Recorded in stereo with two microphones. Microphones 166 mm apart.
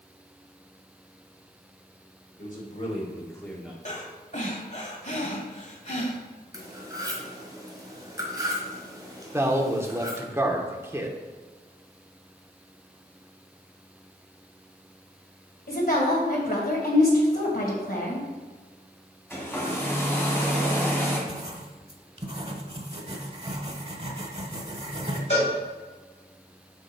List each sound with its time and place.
2.4 s a man speaking: 55° left (ahead or behind), 2 m; by 3.8 s 10° right (ahead or behind), 1.4 m
3.9 s breathing: 45° left (ahead or behind), 1.2 m
6.5 s cutlery clinking: 25° right (ahead or behind), 1.6 m
9.3 s a man speaking: 15° right (ahead or behind), 1.0 m
15.7 s a woman speaking: 65° left (ahead or behind), 2 m
19.3 s a hair dryer: 15° left (ahead or behind), 1.9 m
21.3 s writing: 40° right (ahead or behind), 0.9 m
25.3 s a cowbell: 40° left (ahead or behind), 2.5 m